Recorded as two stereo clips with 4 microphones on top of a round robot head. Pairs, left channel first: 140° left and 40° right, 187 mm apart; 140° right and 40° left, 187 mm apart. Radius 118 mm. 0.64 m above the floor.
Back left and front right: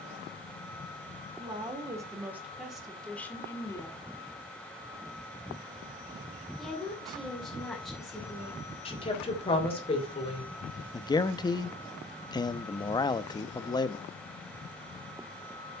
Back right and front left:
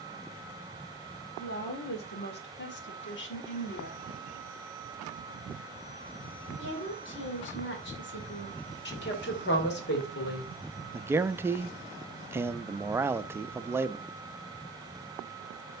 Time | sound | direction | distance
1.4 | a woman speaking | 105° right | 2 m
6.6 | a woman speaking | 130° right | 2.5 m
8.8 | a woman speaking | 160° right | 2.5 m
10.9 | a man speaking | 100° left | 0.6 m